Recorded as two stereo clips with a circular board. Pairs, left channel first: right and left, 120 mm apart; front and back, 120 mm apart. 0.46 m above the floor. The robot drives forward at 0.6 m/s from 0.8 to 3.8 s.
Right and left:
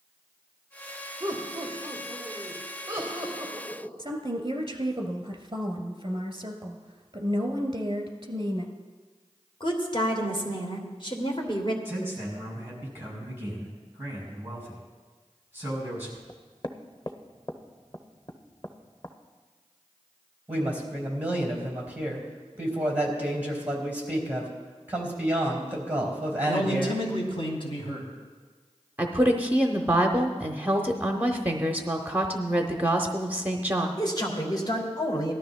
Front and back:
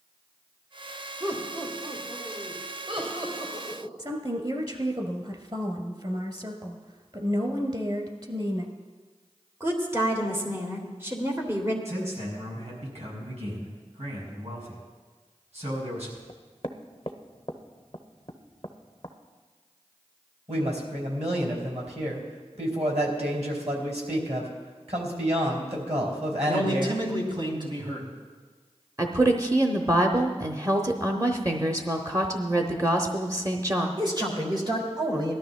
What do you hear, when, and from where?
1.2 s laughter: 125° left, 2 m; by 3.9 s 155° left, 3 m
4.0 s a woman speaking: 135° left, 1.9 m
9.6 s a woman speaking: 115° right, 2 m
11.8 s a man speaking: 160° left, 5 m
16.3 s knocking: 40° right, 0.9 m
20.5 s a woman speaking: 165° left, 3 m
26.5 s a man speaking: 135° right, 3 m
29.0 s a woman speaking: 155° left, 0.9 m
34.0 s a man speaking: 135° right, 2 m